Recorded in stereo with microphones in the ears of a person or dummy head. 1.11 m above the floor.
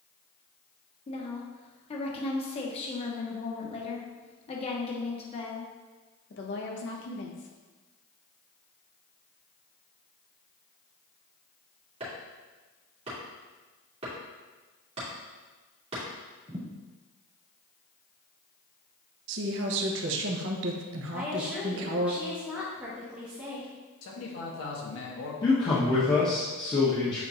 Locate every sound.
1.1 s a woman speaking: 35° left (ahead or behind), 1.3 m
6.3 s a woman speaking: 60° left (ahead or behind), 1.1 m
12.0 s chopping: 35° right (ahead or behind), 2.5 m
16.5 s a thud: 20° right (ahead or behind), 0.9 m
19.3 s a woman speaking: 65° right (ahead or behind), 1.0 m
21.1 s a woman speaking: 5° right (ahead or behind), 1.3 m
24.0 s a man speaking: 80° left, 1.6 m
25.4 s a man speaking: 25° left (ahead or behind), 1.2 m